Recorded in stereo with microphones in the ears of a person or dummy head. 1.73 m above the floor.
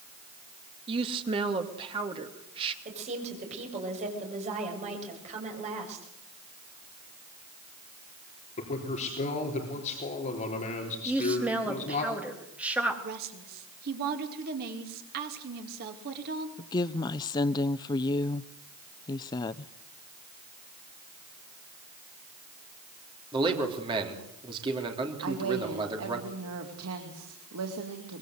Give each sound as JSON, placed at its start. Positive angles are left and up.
{"t": 0.9, "sound": "a woman speaking", "side_deg": -25, "distance_m": 2.0}
{"t": 2.9, "sound": "a woman speaking", "side_deg": -35, "distance_m": 7.0}
{"t": 8.6, "sound": "a man speaking", "side_deg": 40, "distance_m": 4.0}
{"t": 11.1, "sound": "a woman speaking", "side_deg": -5, "distance_m": 3.5}
{"t": 13.0, "sound": "a woman speaking", "side_deg": -50, "distance_m": 3.0}
{"t": 16.6, "sound": "a woman speaking", "side_deg": 25, "distance_m": 0.6}
{"t": 23.3, "sound": "a man speaking", "side_deg": -25, "distance_m": 3.5}
{"t": 25.2, "sound": "a woman speaking", "side_deg": -80, "distance_m": 3.0}